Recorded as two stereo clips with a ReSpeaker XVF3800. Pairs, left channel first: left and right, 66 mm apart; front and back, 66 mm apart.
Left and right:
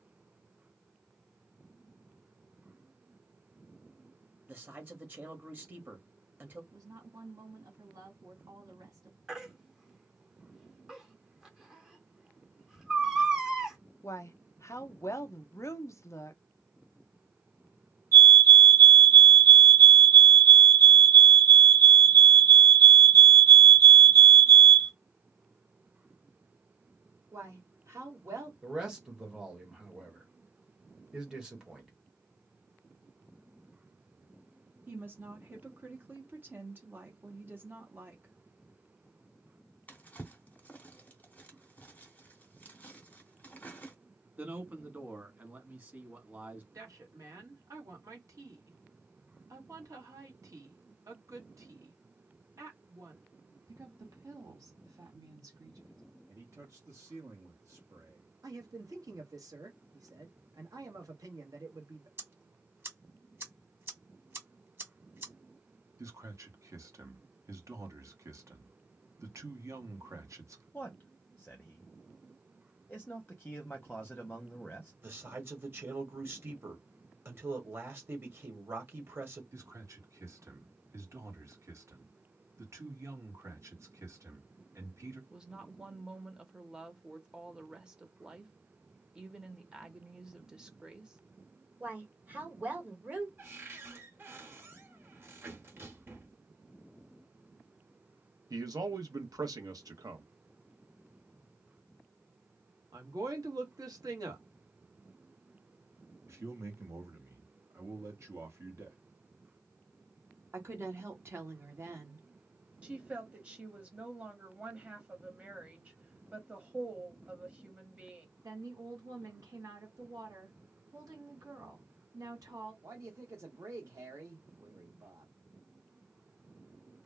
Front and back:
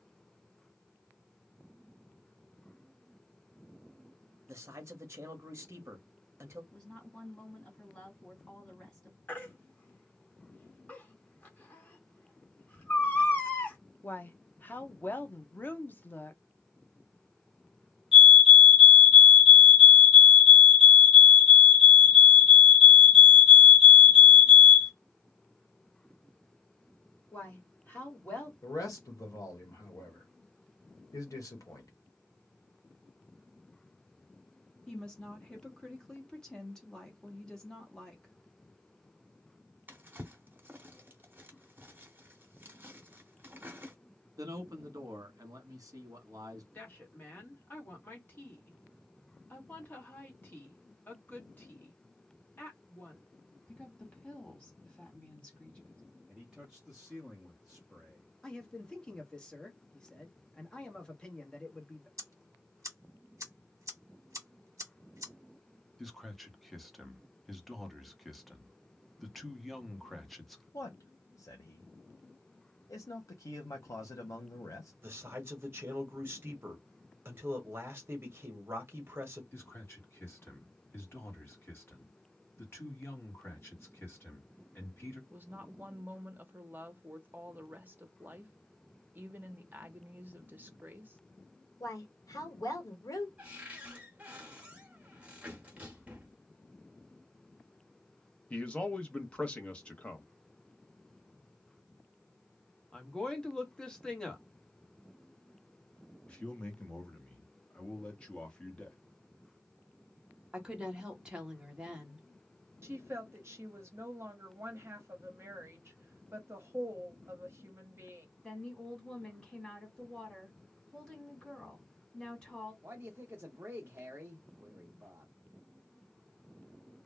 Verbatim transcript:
The sides of the channel grew steeper until... It was not one moment of her love worth all the rest of it. Why, how well the rooms look. Why, how well... The rest of the volume, however, is disappointing. He must not hypocritically pretend to like what he does not like. Then open the door and let me see what lies... Dash it, man. I want my tea. I want a high tea. A good tea. At one. Pick up the pills, the fat man screeched. And he touched the ceiling with the spray. I have been thinking of this, sir, he said, and I am of opinion that it would be... His Cratchit kissed him. His daughters kissed him. The two young Cratchits... What? Said he. Is not the key of my closet among the rest? The sides of the channel grew steeper, until at last they became rocky precipices. His Cratchit kissed him. His daughters kissed him. The two young Cratchits kissed him, and Peter... Was not one moment of her love worth all the rest of life, even in the agonies of disgrace? Why, how well the room... He has always been pressing us to come. I'm going to look this thing up. If you'll make him over to me, I will let you off your debt. I could not help telling her then. She felt that she was no longer one half of a marriage, but the whole of a human being. Then the old woman came out of the water, holding the girl, now tall. Why do you think it's a brig, Harry? queried Bob.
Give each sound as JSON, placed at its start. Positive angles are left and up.
{"t": 4.5, "sound": "a man speaking", "azimuth_deg": -140, "distance_m": 0.9}
{"t": 6.7, "sound": "a woman speaking", "azimuth_deg": -70, "distance_m": 1.8}
{"t": 9.3, "sound": "a baby crying", "azimuth_deg": -15, "distance_m": 0.7}
{"t": 14.0, "sound": "a woman speaking", "azimuth_deg": 55, "distance_m": 0.5}
{"t": 18.1, "sound": "a fire alarm", "azimuth_deg": -95, "distance_m": 1.5}
{"t": 27.3, "sound": "a woman speaking", "azimuth_deg": -55, "distance_m": 1.4}
{"t": 28.6, "sound": "a man speaking", "azimuth_deg": -15, "distance_m": 1.3}
{"t": 34.9, "sound": "a woman speaking", "azimuth_deg": -70, "distance_m": 0.8}
{"t": 39.9, "sound": "a drawer", "azimuth_deg": 140, "distance_m": 0.8}
{"t": 44.4, "sound": "a man speaking", "azimuth_deg": -150, "distance_m": 0.9}
{"t": 46.7, "sound": "a woman speaking", "azimuth_deg": -60, "distance_m": 1.2}
{"t": 53.7, "sound": "a woman speaking", "azimuth_deg": -70, "distance_m": 1.7}
{"t": 56.3, "sound": "a man speaking", "azimuth_deg": -85, "distance_m": 0.9}
{"t": 58.4, "sound": "a man speaking", "azimuth_deg": -75, "distance_m": 1.0}
{"t": 62.2, "sound": "ticking", "azimuth_deg": -140, "distance_m": 1.1}
{"t": 66.0, "sound": "a man speaking", "azimuth_deg": -85, "distance_m": 0.8}
{"t": 70.7, "sound": "a man speaking", "azimuth_deg": 20, "distance_m": 0.6}
{"t": 75.0, "sound": "a man speaking", "azimuth_deg": -130, "distance_m": 1.2}
{"t": 79.5, "sound": "a man speaking", "azimuth_deg": -50, "distance_m": 1.4}
{"t": 85.3, "sound": "a woman speaking", "azimuth_deg": -155, "distance_m": 0.7}
{"t": 91.8, "sound": "a woman speaking", "azimuth_deg": -25, "distance_m": 1.1}
{"t": 93.4, "sound": "a cupboard door", "azimuth_deg": -120, "distance_m": 0.9}
{"t": 98.5, "sound": "a man speaking", "azimuth_deg": -70, "distance_m": 0.7}
{"t": 102.9, "sound": "a woman speaking", "azimuth_deg": -75, "distance_m": 1.0}
{"t": 106.3, "sound": "a man speaking", "azimuth_deg": -65, "distance_m": 1.1}
{"t": 110.5, "sound": "a woman speaking", "azimuth_deg": -105, "distance_m": 0.8}
{"t": 112.8, "sound": "a woman speaking", "azimuth_deg": -150, "distance_m": 1.0}
{"t": 118.4, "sound": "a woman speaking", "azimuth_deg": -75, "distance_m": 1.7}
{"t": 122.8, "sound": "a man speaking", "azimuth_deg": -125, "distance_m": 0.6}